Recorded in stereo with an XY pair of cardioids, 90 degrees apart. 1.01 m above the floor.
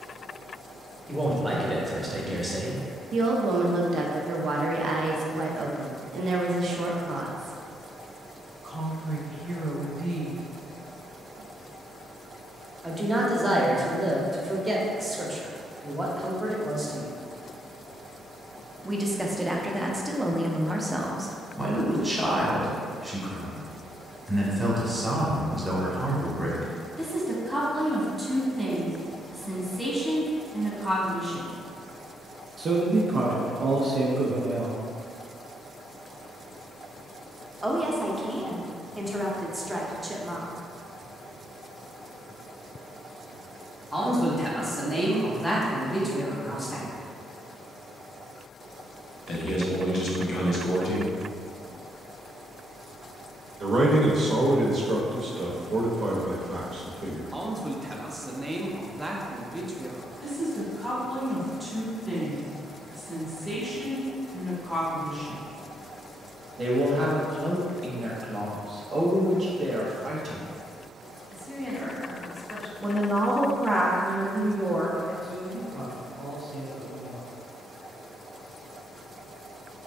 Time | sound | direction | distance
1.1 | a man speaking | 15° right | 1.0 m
3.1 | a woman speaking | 65° right | 0.6 m
8.6 | a woman speaking | 55° right | 0.9 m
12.8 | a man speaking | 30° right | 0.9 m
18.8 | a woman speaking | 15° right | 0.6 m
21.6 | a man speaking | 5° right | 1.1 m
27.0 | a woman speaking | 10° right | 1.2 m
32.6 | a man speaking | 50° right | 0.5 m
37.6 | a woman speaking | 10° right | 0.8 m
43.9 | a man speaking | 5° left | 1.0 m
49.3 | a man speaking | 65° left | 0.9 m
53.6 | a man speaking | 50° right | 0.8 m
57.3 | a man speaking | 20° right | 0.6 m
60.2 | a woman speaking | straight ahead | 1.1 m
66.6 | a man speaking | 50° right | 0.9 m
71.3 | a woman speaking | 5° right | 1.2 m
72.8 | a woman speaking | 20° right | 0.6 m
75.2 | a man speaking | 15° right | 1.2 m